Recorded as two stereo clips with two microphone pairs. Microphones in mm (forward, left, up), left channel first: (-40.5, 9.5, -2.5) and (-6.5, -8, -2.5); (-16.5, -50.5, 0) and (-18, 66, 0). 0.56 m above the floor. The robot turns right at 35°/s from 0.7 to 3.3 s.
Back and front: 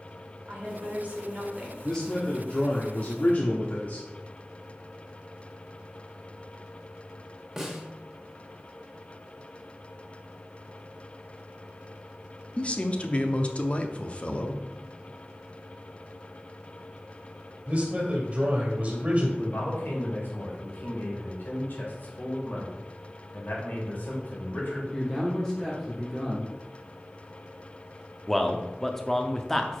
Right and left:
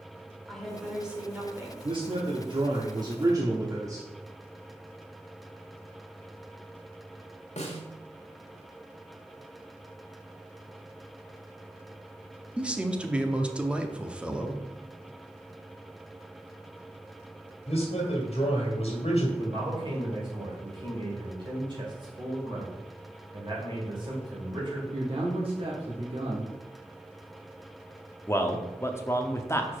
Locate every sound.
0.5 s a woman speaking: 5° right, 1.8 m; by 1.7 s 35° left, 1.8 m
1.8 s a man speaking: 85° left, 0.8 m; by 4.1 s 135° left, 0.8 m
7.6 s a snare drum: 105° right, 1.2 m
12.6 s a man speaking: 160° left, 0.6 m
17.7 s a man speaking: 80° right, 2 m
19.4 s a man speaking: 135° left, 2.5 m
24.9 s a man speaking: 85° left, 1.4 m
28.3 s a man speaking: 130° right, 0.7 m